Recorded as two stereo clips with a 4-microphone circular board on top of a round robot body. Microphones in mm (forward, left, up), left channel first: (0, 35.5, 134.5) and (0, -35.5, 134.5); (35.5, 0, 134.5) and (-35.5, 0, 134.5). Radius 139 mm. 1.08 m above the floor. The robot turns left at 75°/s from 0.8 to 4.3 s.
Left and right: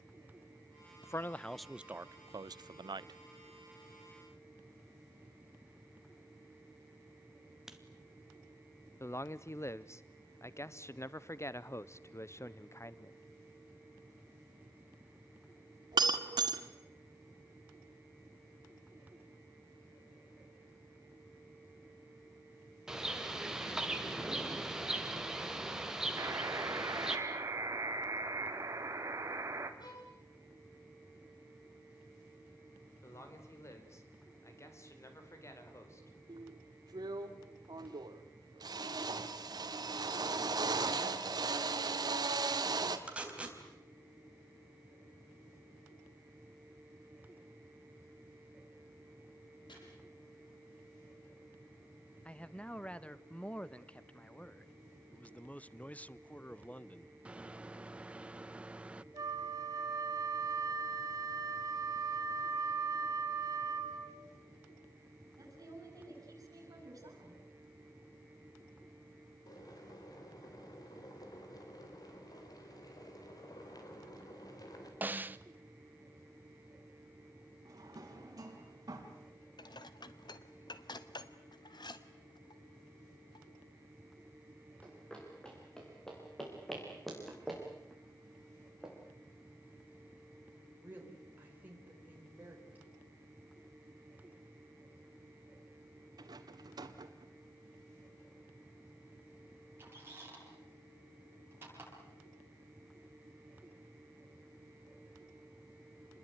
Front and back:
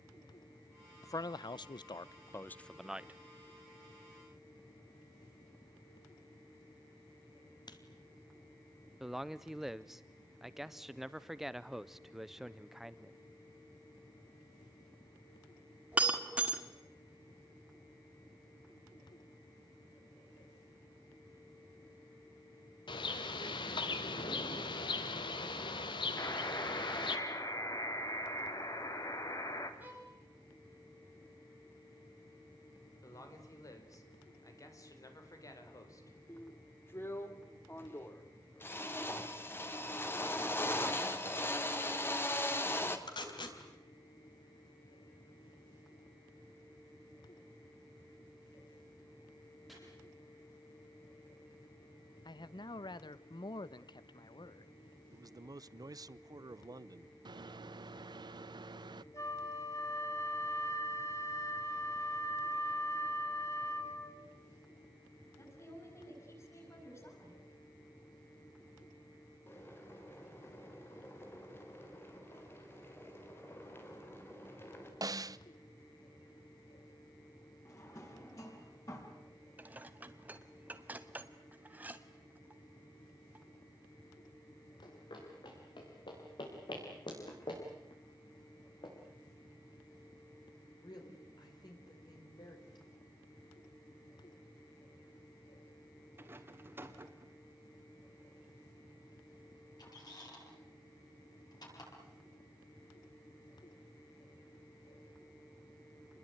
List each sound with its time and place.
1.0 s a man speaking: 45° left, 0.7 m; by 3.2 s 120° right, 0.7 m
7.7 s writing: 5° right, 2.5 m
9.0 s a man speaking: 95° left, 0.8 m
15.9 s breaking glass: 110° right, 1.9 m
22.9 s a bird: 10° right, 1.4 m
26.2 s a buzzer: 40° right, 3 m
29.8 s a violin: 110° left, 8.5 m
33.0 s a man speaking: 40° left, 4.5 m
36.3 s a drill: 60° right, 2 m
43.1 s tape being pulled: 15° right, 3.5 m
49.7 s chopping: 90° left, 7 m
52.2 s a man speaking: 15° left, 0.9 m
55.1 s a man speaking: 160° left, 0.8 m
57.2 s a microwave: 165° right, 0.7 m
59.1 s a flute: 50° right, 2 m
65.4 s a woman speaking: 55° right, 8.5 m
69.5 s boiling: 55° left, 4.5 m
75.0 s a snare drum: 155° right, 1.0 m
77.7 s a drawer: 50° right, 5 m
79.6 s dishes clattering: 110° left, 1.3 m
84.8 s running footsteps: 15° left, 7 m; by 88.9 s 10° right, 6.5 m
90.8 s a woman speaking: 25° right, 5 m
96.2 s a rattle: 120° right, 1.8 m
99.8 s a squeak: 30° right, 8.5 m